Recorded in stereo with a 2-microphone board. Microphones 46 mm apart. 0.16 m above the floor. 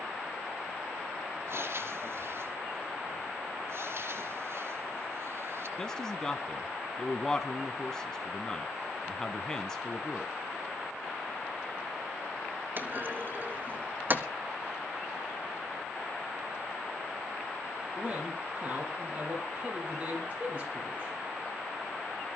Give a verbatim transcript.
Just as he got there, they were watering the horses for the night and had their hands full of work. When, how, and by what code do they obtain this privilege?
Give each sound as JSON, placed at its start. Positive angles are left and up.
{"t": 1.5, "sound": "breathing", "side_deg": -55, "distance_m": 2.0}
{"t": 5.8, "sound": "a man speaking", "side_deg": 10, "distance_m": 1.0}
{"t": 12.8, "sound": "a clunk", "side_deg": -40, "distance_m": 1.4}
{"t": 17.9, "sound": "a man speaking", "side_deg": -30, "distance_m": 6.0}